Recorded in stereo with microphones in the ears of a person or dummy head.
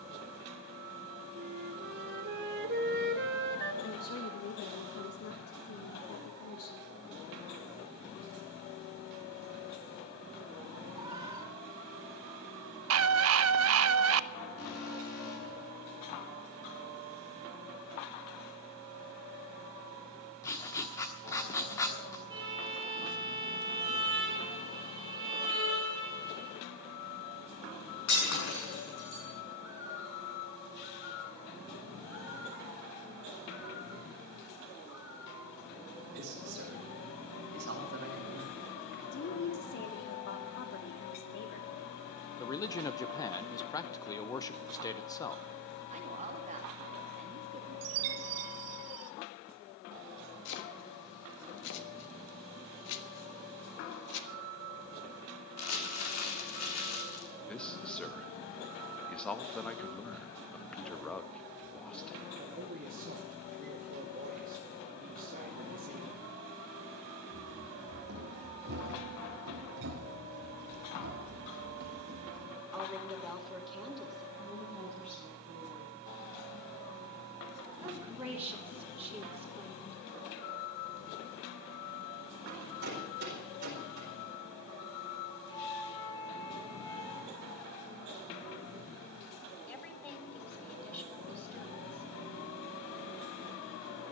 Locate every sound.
1.4 s a flute: 55° right (ahead or behind), 2 m
3.8 s a woman speaking: 65° left (ahead or behind), 1.5 m
10.9 s a cat meowing: 15° right (ahead or behind), 2 m
12.9 s a scream: 70° right (ahead or behind), 0.6 m
14.6 s an alarm: 85° left, 8 m
20.4 s writing: 15° left (ahead or behind), 1.2 m
22.3 s a violin: 20° right (ahead or behind), 6 m
28.1 s breaking glass: 65° left (ahead or behind), 7 m
29.6 s a bird: 15° right (ahead or behind), 4 m
36.1 s a man speaking: 55° right (ahead or behind), 4.5 m
39.1 s a woman speaking: 55° left (ahead or behind), 2 m
42.4 s a man speaking: 15° left (ahead or behind), 0.7 m
45.9 s a woman speaking: 40° right (ahead or behind), 2.5 m
47.8 s a chime: 75° right (ahead or behind), 0.8 m
50.5 s chopping: 70° left (ahead or behind), 1.4 m
55.6 s crumpling: 80° left, 3.5 m
57.5 s a man speaking: 5° left (ahead or behind), 1.0 m
62.4 s a man speaking: 40° right (ahead or behind), 0.9 m
67.3 s running footsteps: 35° right (ahead or behind), 3 m; by 72.5 s 60° right (ahead or behind), 2.5 m
72.7 s a woman speaking: centre (ahead or behind), 1.9 m
74.4 s a woman speaking: 5° left (ahead or behind), 9 m
77.8 s a woman speaking: 10° right (ahead or behind), 1.3 m
82.5 s a rattle: 55° right (ahead or behind), 4.5 m
85.5 s a flute: 20° left (ahead or behind), 1.8 m
89.7 s a woman speaking: 10° left (ahead or behind), 3 m